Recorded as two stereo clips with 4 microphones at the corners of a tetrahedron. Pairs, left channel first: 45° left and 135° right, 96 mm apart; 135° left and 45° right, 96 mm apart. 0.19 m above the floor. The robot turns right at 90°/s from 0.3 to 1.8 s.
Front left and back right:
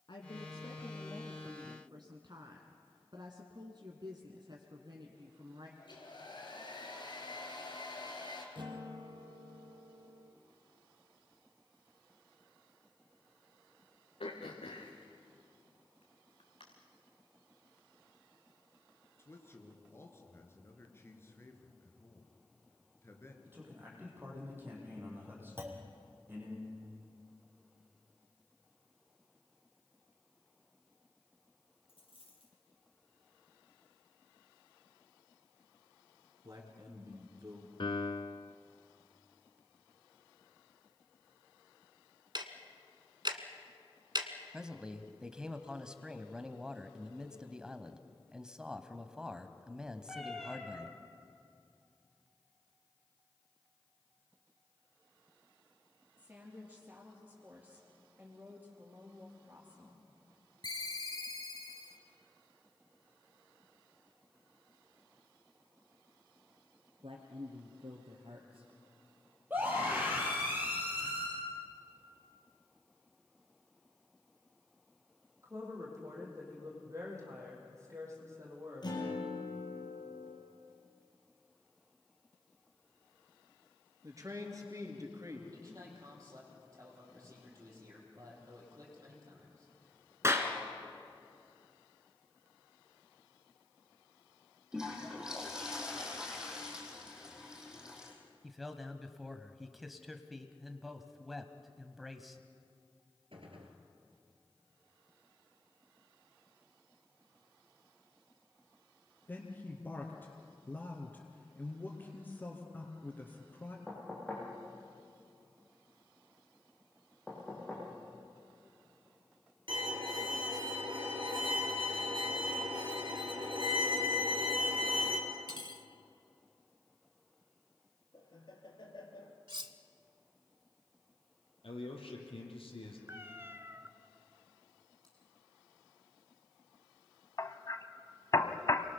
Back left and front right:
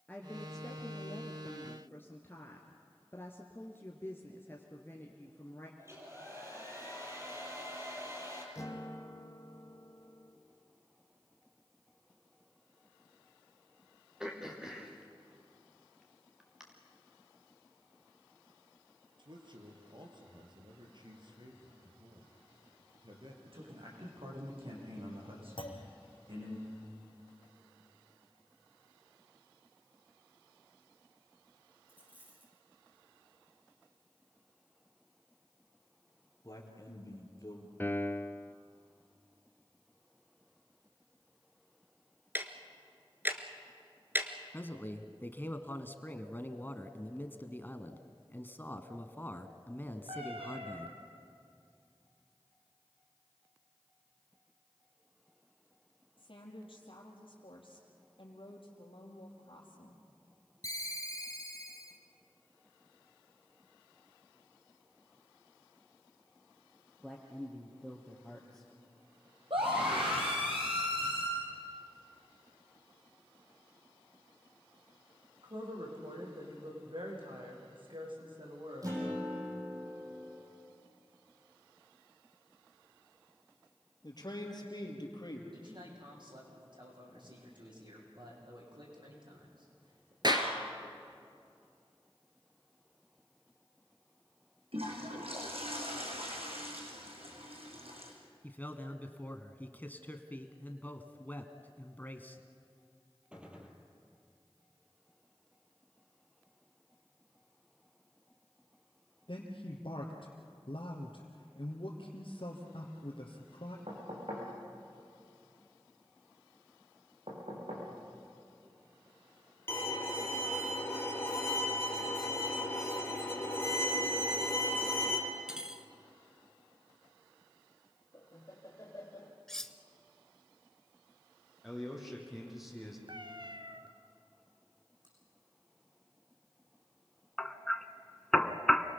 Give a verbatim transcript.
I've been expecting a letter from you for some time, but I suppose your business has prevented you from writing. Switzerland also has another cheese favorite at home, Tibet. Took an active part in the campaign on the Hudson. In Black M B Vote. Presently, they came upon a spring of running water in the midst of the island, and saw from afar a man sitting hard by it. Sandridge saddled his horse and rode to the Lone Wolf Crossing. Black envy filled their hearts. Clover reported that he looked very tired, scarcely said a word. The train speed decreased. Each night Tom slept with the telephone receiver to his ear, but though it clicked many times. He fell down before her. He kissed her feet, and both wept, embracing. Then he barked, loud, and woke himself up with a surprise. Alyosha came to see his...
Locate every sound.
0.1 s a woman speaking: 60° left, 2 m; by 5.7 s 165° right, 2 m
5.8 s a hair dryer: 15° left, 4 m
8.6 s a guitar: 170° right, 3 m
14.2 s throat clearing: 40° left, 4 m
19.2 s a man speaking: 15° right, 4 m
23.4 s a man speaking: 65° right, 8 m
25.6 s a clunk: 160° left, 3 m
31.9 s a dropped coin: 25° left, 9.5 m
36.4 s a man speaking: 175° right, 3.5 m
37.8 s a piano: 65° left, 0.7 m
42.4 s ticking: 110° right, 1.5 m
44.5 s a man speaking: 160° left, 1.3 m
50.1 s a cat meowing: 40° right, 3 m
56.2 s a woman speaking: 155° left, 4.5 m
60.6 s a ringtone: 85° left, 2.5 m
67.0 s a man speaking: 135° right, 3.5 m
69.5 s a scream: 65° right, 4.5 m
75.4 s a woman speaking: 75° right, 7.5 m
78.8 s a guitar: 5° left, 7 m
84.0 s a man speaking: 175° left, 4.5 m
85.5 s a man speaking: 80° right, 8 m
90.2 s a clap: 80° right, 2.5 m
94.7 s a toilet flushing: 50° right, 4.5 m
98.4 s a man speaking: 140° left, 1.3 m
103.3 s a gunshot: 125° right, 3 m
109.3 s a man speaking: 115° left, 3 m
113.9 s knocking: 40° right, 7 m
119.7 s a violin: 160° right, 4 m
125.5 s cutlery clinking: 35° left, 1.2 m
128.1 s laughter: 80° left, 4 m
129.5 s cutlery clinking: 140° right, 1.1 m
131.6 s a man speaking: 40° left, 5.5 m
133.1 s a cat meowing: 75° right, 1.1 m
135.0 s chewing: 85° right, 9 m
137.4 s hammering: 55° left, 1.1 m